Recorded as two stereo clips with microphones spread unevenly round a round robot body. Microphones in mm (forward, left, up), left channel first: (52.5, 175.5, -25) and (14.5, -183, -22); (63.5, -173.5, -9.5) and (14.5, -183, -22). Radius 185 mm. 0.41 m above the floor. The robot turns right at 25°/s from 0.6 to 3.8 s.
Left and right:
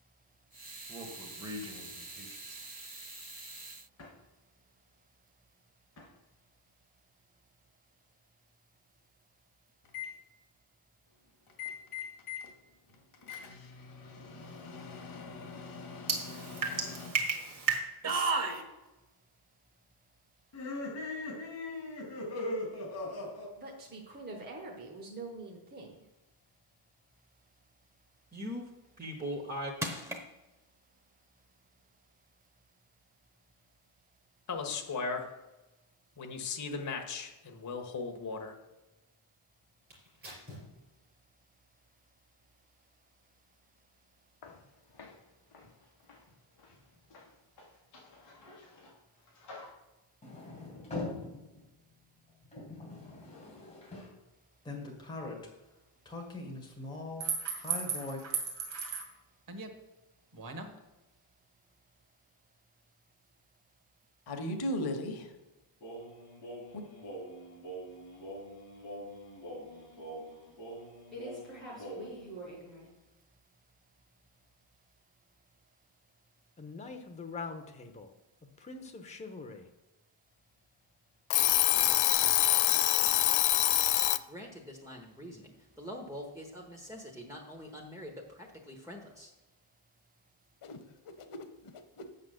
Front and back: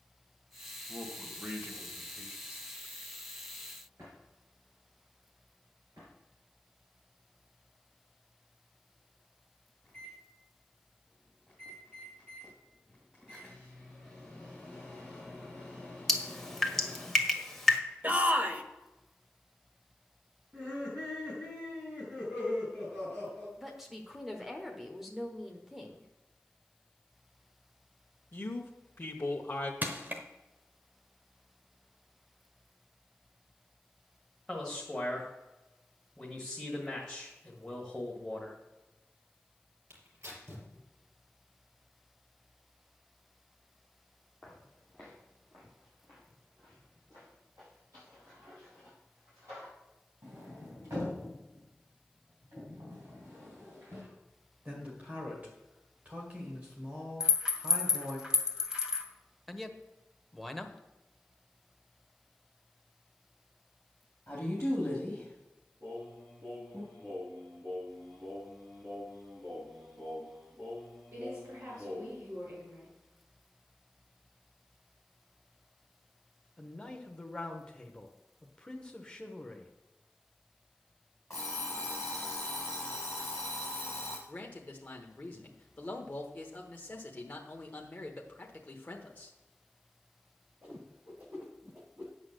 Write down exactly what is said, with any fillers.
Wolf was raging with impatience. Die! But to be Queen of Araby was no mean thing. You people, I... Tell us, Squire, when you see the match and will hold water. Then the parrot, talking in a small, high voice. And yet, why not? How do you do, Lily? It is perhaps we who are ignorant. A knight of the Round Table, a prince of chivalry. Granted this line of reasoning, the lone wolf is of necessity not only unmarried but practically friendless.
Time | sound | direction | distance
0.9 | a man speaking | 175° left | 2 m
4.0 | a drawer | 135° left | 3 m
9.8 | a microwave | 110° left | 2 m
16.1 | dripping | 80° right | 1.7 m
18.0 | a shout | 140° right | 1.3 m
20.5 | laughter | 130° left | 3.5 m
23.6 | a woman speaking | 120° right | 1.1 m
28.3 | a man speaking | 40° right | 1.2 m
29.8 | crushing | 175° right | 0.8 m
34.5 | a man speaking | 105° left | 1.4 m
39.9 | tearing paper | 160° right | 4.5 m
44.4 | footsteps | 95° left | 1.9 m
50.2 | a sliding door | 155° left | 2.5 m
54.6 | a man speaking | 155° left | 1.8 m
57.2 | a rattle | 105° right | 2.5 m
59.5 | a man speaking | 85° right | 1.4 m
64.3 | a woman speaking | 90° left | 1.4 m
65.8 | singing | 130° left | 5.5 m
71.1 | a woman speaking | 175° left | 5.5 m
76.6 | a man speaking | 95° left | 0.7 m
81.3 | an alarm clock | 90° left | 0.5 m
84.3 | a man speaking | 25° right | 1.1 m
90.6 | a whoosh | 120° left | 0.8 m